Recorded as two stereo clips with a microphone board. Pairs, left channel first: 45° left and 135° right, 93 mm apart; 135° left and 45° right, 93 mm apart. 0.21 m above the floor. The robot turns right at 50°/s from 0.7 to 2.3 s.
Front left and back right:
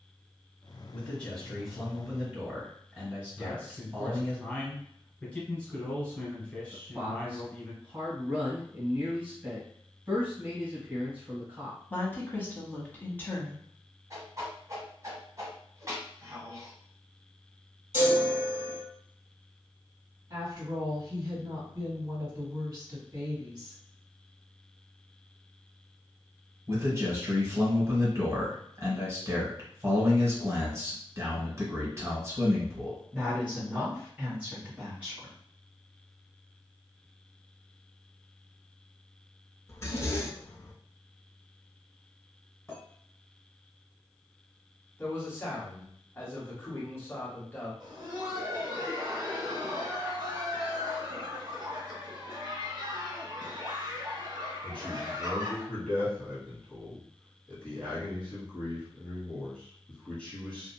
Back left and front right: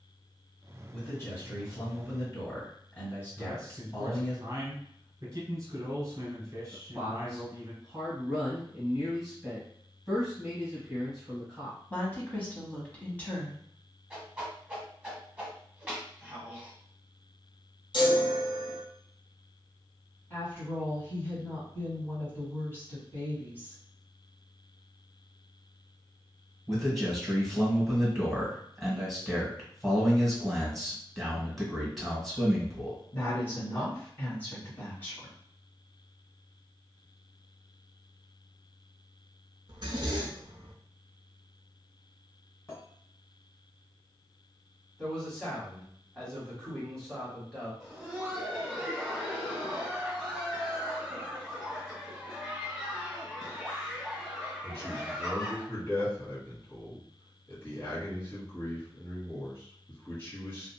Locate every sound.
0.9 s a man speaking: 100° left, 1.6 m; by 4.4 s 165° left, 1.6 m
3.4 s a man speaking: 15° right, 1.4 m
6.7 s a man speaking: 115° right, 1.3 m
11.9 s a woman speaking: 85° left, 1.0 m
14.1 s a whoosh: 115° right, 1.2 m
17.9 s a chime: 160° left, 1.9 m
20.3 s a woman speaking: 170° right, 1.9 m
26.7 s a man speaking: 135° right, 1.2 m
33.1 s a woman speaking: 165° left, 1.4 m
39.7 s a zipper: 15° right, 0.5 m
42.7 s a clink: 95° left, 1.8 m
45.0 s a man speaking: 65° left, 1.3 m
47.8 s laughter: 140° right, 1.9 m
54.6 s a man speaking: 110° left, 1.5 m